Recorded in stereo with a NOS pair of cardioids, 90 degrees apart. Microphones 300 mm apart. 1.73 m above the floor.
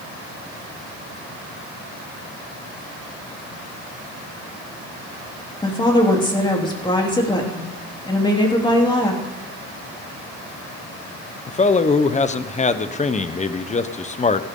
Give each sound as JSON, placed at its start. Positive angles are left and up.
{"t": 5.6, "sound": "a woman speaking", "azimuth_deg": 15, "distance_m": 3.5}
{"t": 11.5, "sound": "a man speaking", "azimuth_deg": 25, "distance_m": 1.0}